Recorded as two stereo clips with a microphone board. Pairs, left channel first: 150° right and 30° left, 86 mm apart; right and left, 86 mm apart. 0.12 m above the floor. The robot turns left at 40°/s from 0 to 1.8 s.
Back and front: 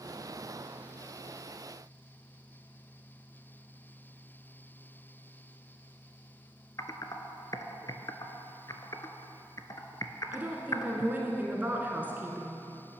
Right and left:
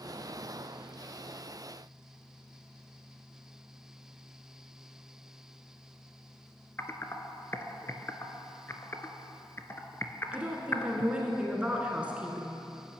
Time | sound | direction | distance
6.8 | typing on a keyboard | 135° right | 0.7 m
10.3 | a woman speaking | 45° left | 1.2 m